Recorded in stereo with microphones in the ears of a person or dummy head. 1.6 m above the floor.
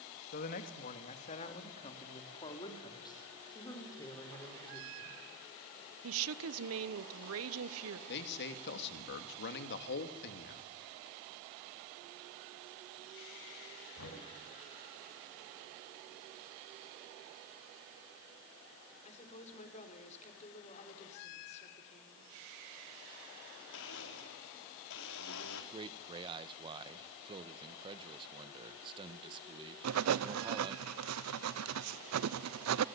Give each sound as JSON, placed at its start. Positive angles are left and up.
{"t": 0.3, "sound": "a man speaking", "side_deg": 50, "distance_m": 2.0}
{"t": 6.0, "sound": "a woman speaking", "side_deg": -85, "distance_m": 1.3}
{"t": 8.1, "sound": "a man speaking", "side_deg": 60, "distance_m": 2.5}
{"t": 14.0, "sound": "knocking", "side_deg": 80, "distance_m": 8.5}
{"t": 19.1, "sound": "a woman speaking", "side_deg": 40, "distance_m": 5.0}
{"t": 23.7, "sound": "a blender", "side_deg": 70, "distance_m": 3.0}
{"t": 25.7, "sound": "a man speaking", "side_deg": -25, "distance_m": 1.3}
{"t": 29.8, "sound": "writing", "side_deg": -80, "distance_m": 0.6}